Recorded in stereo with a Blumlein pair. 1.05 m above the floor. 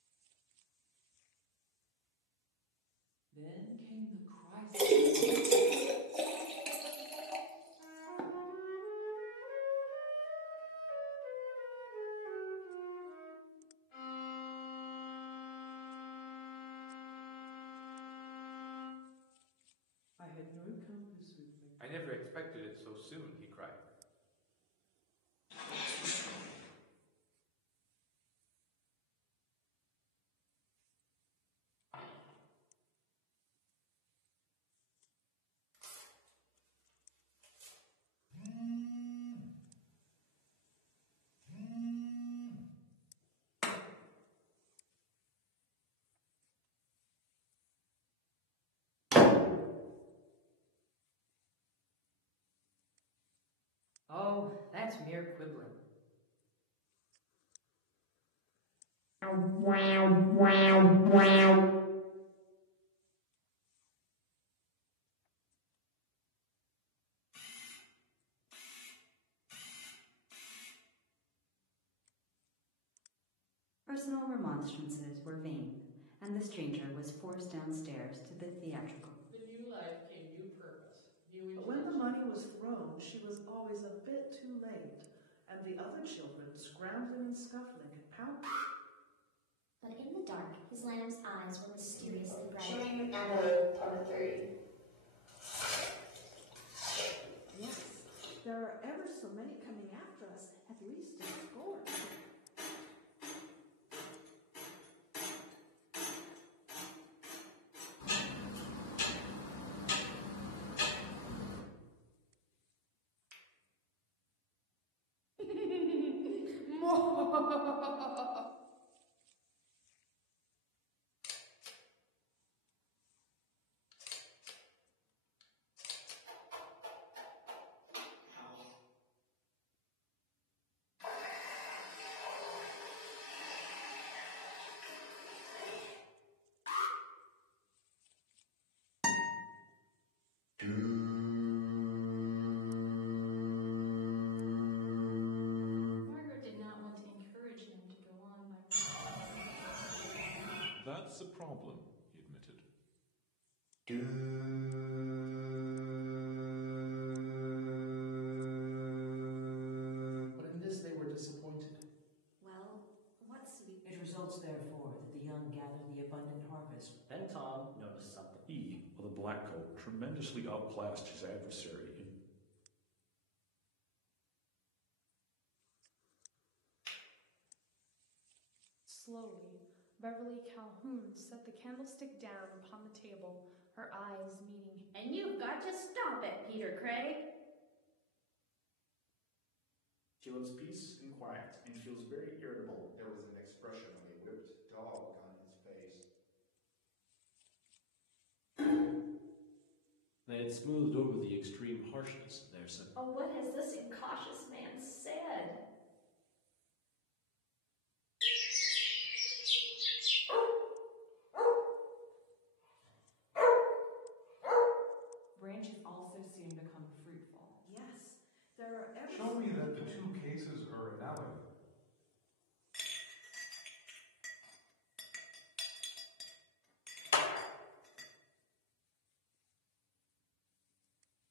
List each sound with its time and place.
3.3 s a woman speaking: 45° right, 0.8 m
4.7 s a splash: 15° right, 0.5 m
7.8 s a flute: 40° right, 0.8 m
13.9 s a violin: 40° left, 0.8 m
20.2 s a woman speaking: 25° left, 0.6 m
21.8 s a man speaking: 10° right, 0.8 m
25.5 s a sneeze: 50° left, 1.1 m
31.9 s a dropped coin: 20° left, 1.4 m
35.7 s tearing paper: 40° right, 0.9 m
38.3 s a phone buzzing: 10° left, 1.2 m
43.6 s chopping: 15° left, 0.8 m
49.1 s a door slam: 20° right, 0.6 m
54.1 s a man speaking: 25° right, 0.8 m
59.2 s an alarm: 20° left, 0.8 m
67.3 s a camera shutter: 35° left, 0.7 m
73.9 s a woman speaking: straight ahead, 0.8 m
79.2 s a woman speaking: 55° right, 1.1 m
81.6 s a woman speaking: 60° right, 0.6 m
88.4 s an alarm: 45° right, 0.7 m
89.8 s a woman speaking: 55° right, 0.7 m
91.9 s chewing: 20° left, 1.3 m
97.5 s a woman speaking: 15° left, 0.5 m
101.2 s a rattle: 30° left, 1.3 m
108.0 s ticking: 60° left, 0.8 m
113.3 s a finger snap: 30° left, 1.2 m
115.4 s laughter: 15° right, 0.5 m
121.2 s a camera shutter: 45° left, 0.5 m
126.3 s a whoosh: 65° right, 0.6 m
131.0 s a running tap: 35° left, 1.0 m
136.7 s an alarm: 70° left, 0.5 m
139.0 s a guitar: 20° right, 0.6 m
140.6 s singing: 60° right, 0.9 m
146.1 s a woman speaking: 50° right, 0.9 m
148.7 s a bird: 50° right, 1.1 m
150.8 s a man speaking: 5° left, 0.5 m
153.9 s singing: 15° right, 0.8 m
160.4 s a man speaking: 35° right, 1.0 m
162.4 s a woman speaking: 40° right, 0.7 m
163.8 s a woman speaking: 5° right, 1.1 m
167.1 s a man speaking: 30° right, 0.7 m
168.5 s a man speaking: 25° right, 0.6 m
176.9 s a finger snap: 50° right, 0.8 m
178.9 s a woman speaking: 15° right, 0.5 m
184.9 s a woman speaking: 35° right, 0.7 m
190.2 s a man speaking: 25° left, 1.0 m
193.0 s a man speaking: 55° right, 1.2 m
198.6 s hammering: 30° left, 1.1 m
200.3 s a man speaking: 45° left, 0.6 m
202.9 s a woman speaking: 30° left, 1.1 m
208.2 s a bird: 15° left, 1.3 m
210.3 s a dog barking: 25° left, 1.3 m
215.4 s a woman speaking: 30° left, 0.9 m
217.7 s a woman speaking: 50° left, 0.8 m
219.1 s a man speaking: 20° left, 1.3 m
222.7 s a clink: 5° left, 0.6 m
227.1 s a clap: 65° left, 0.6 m